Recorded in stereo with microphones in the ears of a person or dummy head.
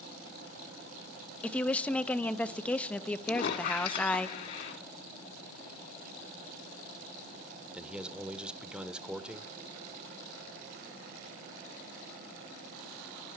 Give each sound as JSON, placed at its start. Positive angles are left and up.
{"t": 1.4, "sound": "a woman speaking", "side_deg": 10, "distance_m": 0.8}
{"t": 3.3, "sound": "a squeak", "side_deg": 55, "distance_m": 1.6}
{"t": 7.7, "sound": "a man speaking", "side_deg": -10, "distance_m": 0.7}